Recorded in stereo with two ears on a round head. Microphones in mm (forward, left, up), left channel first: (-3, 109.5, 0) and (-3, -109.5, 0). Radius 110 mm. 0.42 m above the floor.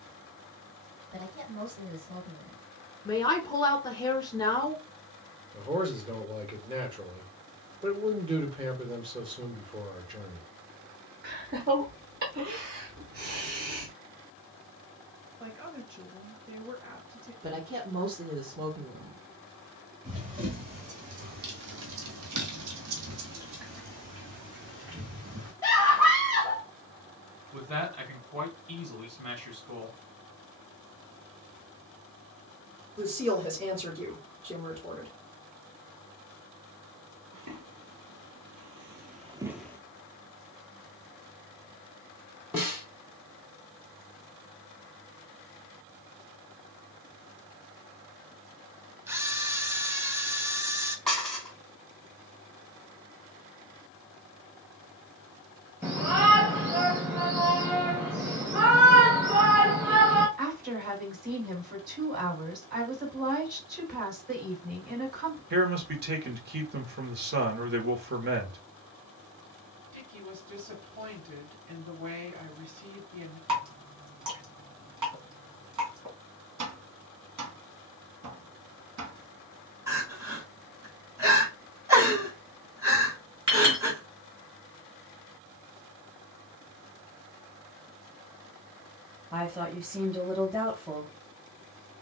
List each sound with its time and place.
1.1 s a woman speaking: 45° right (ahead or behind), 3.5 m
3.0 s a woman speaking: 15° left (ahead or behind), 1.0 m
5.5 s a man speaking: 20° right (ahead or behind), 1.4 m
11.2 s laughter: 40° right (ahead or behind), 1.0 m
15.4 s a woman speaking: 20° right (ahead or behind), 3.5 m
17.4 s a woman speaking: 20° right (ahead or behind), 1.2 m
20.1 s running footsteps: 20° right (ahead or behind), 2.0 m; by 25.5 s 40° right (ahead or behind), 2.5 m
25.6 s a scream: 15° left (ahead or behind), 1.9 m
27.5 s a man speaking: 30° right (ahead or behind), 3 m
33.0 s a woman speaking: 40° right (ahead or behind), 3.5 m
37.3 s footsteps: 75° right (ahead or behind), 1.5 m; by 39.8 s 15° left (ahead or behind), 0.5 m
42.5 s a snare drum: 5° right (ahead or behind), 2 m
49.1 s a camera shutter: 10° right (ahead or behind), 0.6 m
51.1 s dishes clattering: centre (ahead or behind), 1.1 m
55.8 s a shout: 10° right (ahead or behind), 2 m
60.4 s a woman speaking: 40° right (ahead or behind), 3 m
65.5 s a man speaking: 45° right (ahead or behind), 1.2 m
69.9 s a woman speaking: 35° right (ahead or behind), 3 m
73.5 s dripping: 20° right (ahead or behind), 3 m
76.6 s tapping: 75° right (ahead or behind), 1.0 m
79.9 s crying: 10° right (ahead or behind), 1.5 m
83.5 s a clink: 25° right (ahead or behind), 3.5 m
89.3 s a woman speaking: 10° right (ahead or behind), 2.5 m